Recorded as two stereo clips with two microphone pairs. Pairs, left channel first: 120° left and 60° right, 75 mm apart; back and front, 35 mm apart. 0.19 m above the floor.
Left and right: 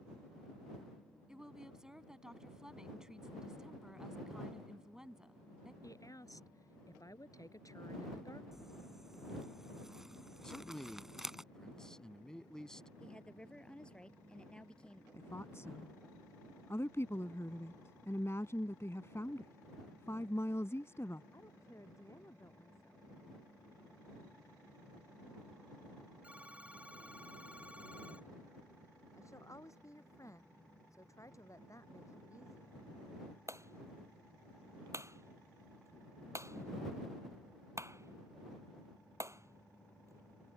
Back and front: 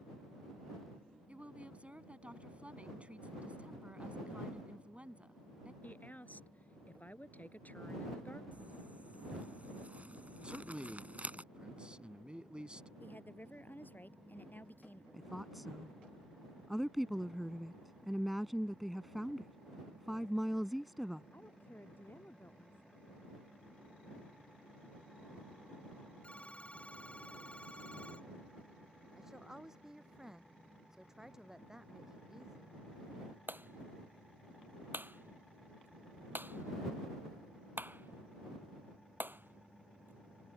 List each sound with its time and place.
1.3 s a woman speaking: 20° left
5.8 s a woman speaking: 150° left
8.5 s crumpling: 25° left
10.4 s a man speaking: 45° left
13.0 s a woman speaking: 160° right
15.1 s a woman speaking: 90° left
21.3 s a woman speaking: 170° left
26.2 s a phone ringing: 130° right
29.1 s a woman speaking: 75° left
33.5 s a clap: 10° right